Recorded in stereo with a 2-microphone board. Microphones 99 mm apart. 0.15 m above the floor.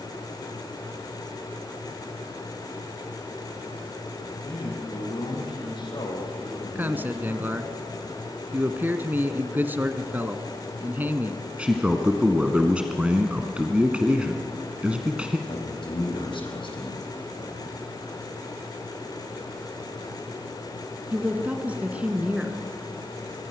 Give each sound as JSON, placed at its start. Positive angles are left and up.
{"t": 4.5, "sound": "a man speaking", "side_deg": 50, "distance_m": 7.0}
{"t": 6.8, "sound": "a man speaking", "side_deg": -20, "distance_m": 1.3}
{"t": 11.6, "sound": "a man speaking", "side_deg": -10, "distance_m": 1.6}
{"t": 15.5, "sound": "a man speaking", "side_deg": 55, "distance_m": 6.0}
{"t": 21.1, "sound": "a woman speaking", "side_deg": -15, "distance_m": 2.0}